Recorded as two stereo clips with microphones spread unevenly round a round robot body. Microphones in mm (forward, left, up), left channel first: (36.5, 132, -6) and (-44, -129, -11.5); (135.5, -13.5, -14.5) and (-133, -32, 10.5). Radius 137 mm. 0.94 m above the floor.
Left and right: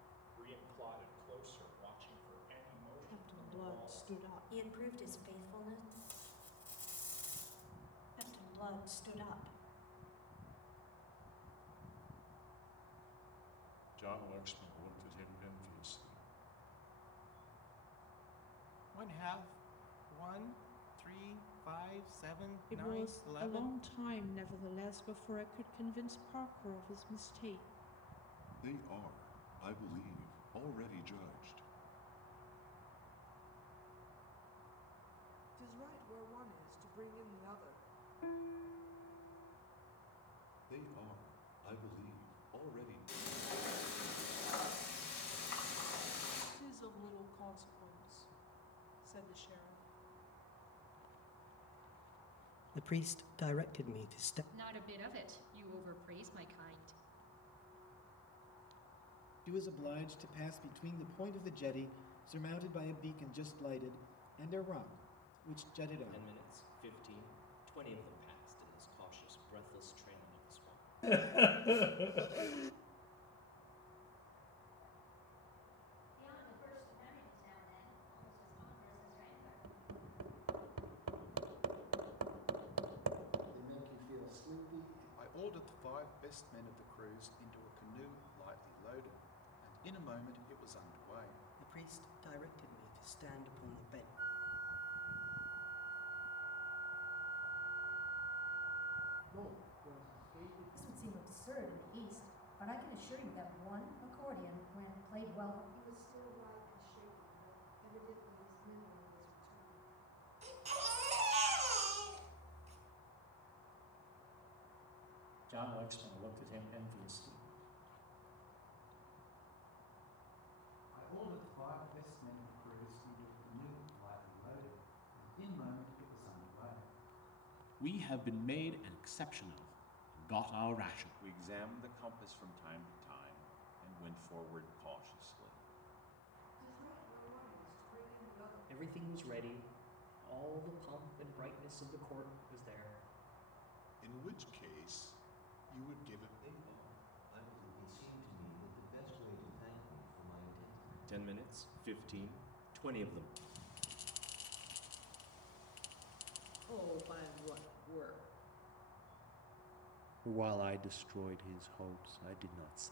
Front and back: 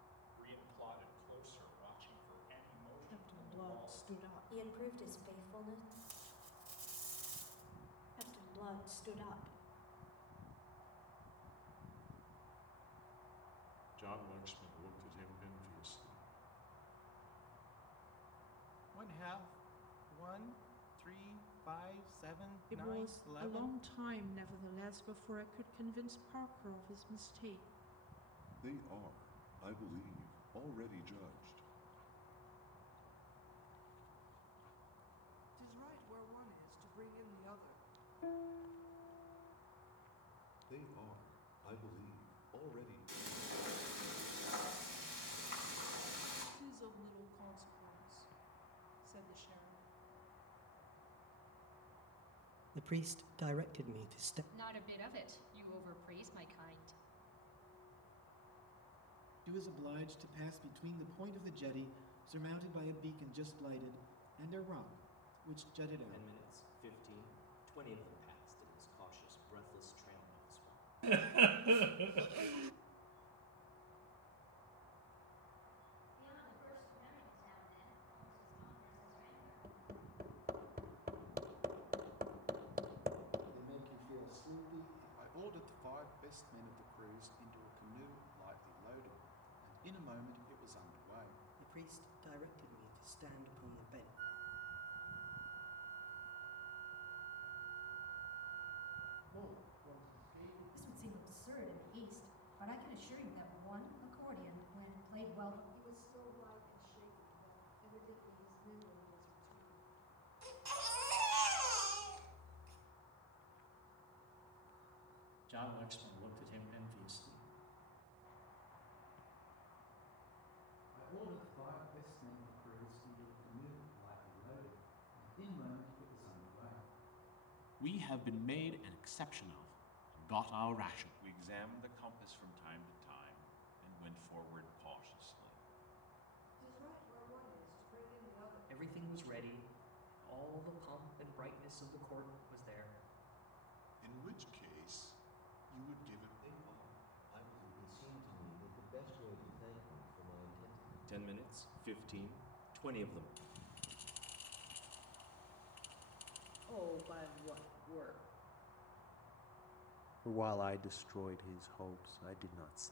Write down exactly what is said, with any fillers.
Rian plodded closer, watching for any motion. Captain Blood stood up. Ian proved his faithfulness. Captain Blood stood up. John Marksman looked at him enviously. One half, one, three, five, seven, it nine, was eleven. A long time, nevertheless, before I could convince Parker of his mistake. They are, I believe, already judged. Tis right where one is to bring in the other. They are, I believe, already. Tis of little consequence, said the sheriff. The priest directed me to step. Not a bit of it. You overpraise my kind. He was obliged to pass between the point of the jetty, surmounted by a beacon just lighted, and a rock, which jutted out. Ten minutes, fifteen, twenty of them passed in his cautious, breathless trailing of the swamp. Ordered the five best men of the cruise into a canoe lightly loaded, and in a moment it was underway. The priest directed me to stand upon the bench. This would seem absurd in the East, but I can assure you that one accordion, when played well... He was still alive and shaking, but evidently his memory was returning. John Marksman looked at him enviously. I ordered the five best men of the cruise into the canoe lightly loaded, and in a moment it was underway. We have been made an exception of, and got our ration. We examined the compass from time to time, and went forward cautiously. It is right where one is to bring in the other. Everything was ready. All the pomp and brightness of the court was there. In which case, you would give it. They are. I believe it seemed to me that the best way to thank them for my intensity. Ten minutes, fifteen, twenty of them. Oh, by what work? While I destroyed his hopes, I did not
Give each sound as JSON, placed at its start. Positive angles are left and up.
{"t": 0.4, "sound": "a man speaking", "azimuth_deg": 165, "distance_m": 2.5}
{"t": 3.1, "sound": "a woman speaking", "azimuth_deg": 45, "distance_m": 1.3}
{"t": 4.5, "sound": "a woman speaking", "azimuth_deg": 75, "distance_m": 3.5}
{"t": 5.9, "sound": "tape being pulled", "azimuth_deg": 155, "distance_m": 3.0}
{"t": 8.2, "sound": "a woman speaking", "azimuth_deg": 90, "distance_m": 3.0}
{"t": 14.0, "sound": "a man speaking", "azimuth_deg": 100, "distance_m": 2.0}
{"t": 18.9, "sound": "a man speaking", "azimuth_deg": 90, "distance_m": 1.1}
{"t": 22.7, "sound": "a woman speaking", "azimuth_deg": 140, "distance_m": 0.9}
{"t": 28.6, "sound": "a man speaking", "azimuth_deg": 100, "distance_m": 1.2}
{"t": 35.6, "sound": "a woman speaking", "azimuth_deg": 175, "distance_m": 1.5}
{"t": 38.2, "sound": "a piano", "azimuth_deg": 50, "distance_m": 0.7}
{"t": 40.7, "sound": "a man speaking", "azimuth_deg": 80, "distance_m": 3.0}
{"t": 43.1, "sound": "frying", "azimuth_deg": 130, "distance_m": 7.5}
{"t": 46.5, "sound": "a woman speaking", "azimuth_deg": 120, "distance_m": 1.9}
{"t": 52.8, "sound": "a man speaking", "azimuth_deg": 125, "distance_m": 0.7}
{"t": 54.5, "sound": "a woman speaking", "azimuth_deg": -155, "distance_m": 1.8}
{"t": 59.5, "sound": "a man speaking", "azimuth_deg": 135, "distance_m": 1.3}
{"t": 66.1, "sound": "a man speaking", "azimuth_deg": 80, "distance_m": 2.5}
{"t": 71.0, "sound": "laughter", "azimuth_deg": 150, "distance_m": 0.6}
{"t": 76.2, "sound": "a woman speaking", "azimuth_deg": 85, "distance_m": 8.0}
{"t": 79.6, "sound": "hammering", "azimuth_deg": -120, "distance_m": 1.9}
{"t": 83.5, "sound": "a man speaking", "azimuth_deg": -150, "distance_m": 2.5}
{"t": 85.2, "sound": "a man speaking", "azimuth_deg": 120, "distance_m": 1.8}
{"t": 91.6, "sound": "a man speaking", "azimuth_deg": 120, "distance_m": 1.9}
{"t": 94.2, "sound": "a flute", "azimuth_deg": -175, "distance_m": 0.8}
{"t": 99.3, "sound": "a man speaking", "azimuth_deg": 180, "distance_m": 3.5}
{"t": 100.7, "sound": "a woman speaking", "azimuth_deg": 155, "distance_m": 5.0}
{"t": 105.7, "sound": "a woman speaking", "azimuth_deg": -160, "distance_m": 10.0}
{"t": 110.4, "sound": "a baby crying", "azimuth_deg": -175, "distance_m": 4.0}
{"t": 115.5, "sound": "a man speaking", "azimuth_deg": 175, "distance_m": 5.0}
{"t": 120.9, "sound": "a man speaking", "azimuth_deg": 55, "distance_m": 9.5}
{"t": 127.8, "sound": "a man speaking", "azimuth_deg": 15, "distance_m": 1.0}
{"t": 131.2, "sound": "a man speaking", "azimuth_deg": 175, "distance_m": 1.4}
{"t": 136.6, "sound": "a woman speaking", "azimuth_deg": -145, "distance_m": 9.0}
{"t": 138.7, "sound": "a man speaking", "azimuth_deg": -170, "distance_m": 2.0}
{"t": 144.0, "sound": "a man speaking", "azimuth_deg": 140, "distance_m": 2.0}
{"t": 146.4, "sound": "a man speaking", "azimuth_deg": -155, "distance_m": 3.5}
{"t": 147.8, "sound": "a man speaking", "azimuth_deg": 80, "distance_m": 3.0}
{"t": 151.1, "sound": "a man speaking", "azimuth_deg": -145, "distance_m": 1.4}
{"t": 153.4, "sound": "a bell", "azimuth_deg": 85, "distance_m": 1.4}
{"t": 156.7, "sound": "a woman speaking", "azimuth_deg": 100, "distance_m": 2.0}
{"t": 160.2, "sound": "a man speaking", "azimuth_deg": -65, "distance_m": 0.5}